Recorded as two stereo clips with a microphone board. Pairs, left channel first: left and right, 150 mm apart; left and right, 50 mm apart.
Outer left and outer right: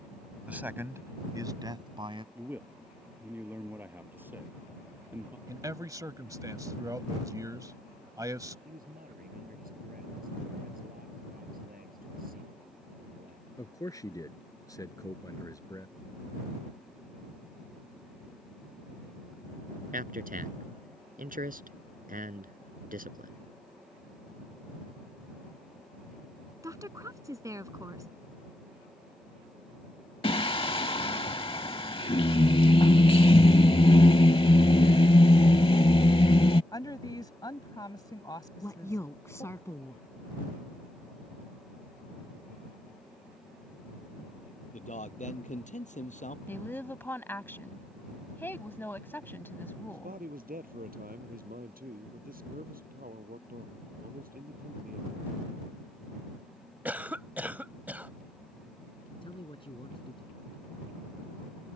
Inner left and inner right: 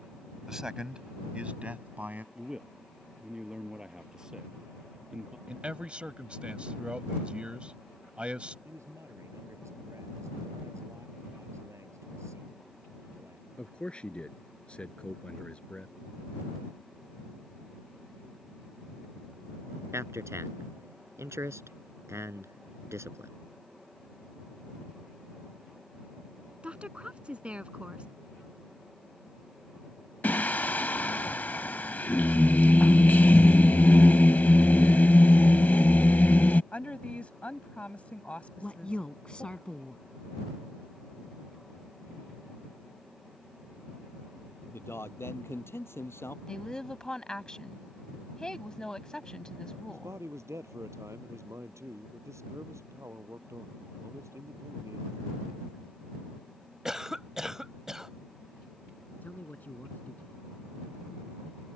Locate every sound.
0.5 s a man speaking: 10° right (ahead or behind); by 2.2 s 35° right (ahead or behind)
2.4 s a man speaking: 15° right (ahead or behind)
5.5 s a man speaking: 20° right (ahead or behind)
8.7 s a man speaking: 70° right (ahead or behind)
13.6 s a man speaking: 20° left (ahead or behind)
19.9 s a man speaking: 65° right (ahead or behind)
26.6 s a woman speaking: 20° right (ahead or behind)
30.2 s singing: 35° left (ahead or behind)
36.7 s a woman speaking: 25° left (ahead or behind)
38.6 s a woman speaking: 20° left (ahead or behind)
44.7 s a man speaking: 50° left (ahead or behind)
46.5 s a woman speaking: 15° left (ahead or behind)
49.9 s a man speaking: 70° right (ahead or behind)
56.9 s a cough: 10° right (ahead or behind)
59.2 s a man speaking: 35° left (ahead or behind)